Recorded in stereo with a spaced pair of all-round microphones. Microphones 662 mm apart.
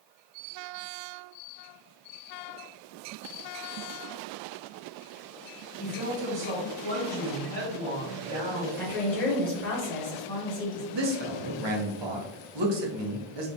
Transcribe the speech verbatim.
He felt himself plunging headlong down. After enduring this process, as long as he was... This fellow, random thought, looks at me as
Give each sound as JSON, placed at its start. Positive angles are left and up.
{"t": 5.8, "sound": "a woman speaking", "side_deg": -10, "distance_m": 1.4}
{"t": 8.8, "sound": "a woman speaking", "side_deg": 80, "distance_m": 1.0}
{"t": 10.9, "sound": "a man speaking", "side_deg": -45, "distance_m": 0.6}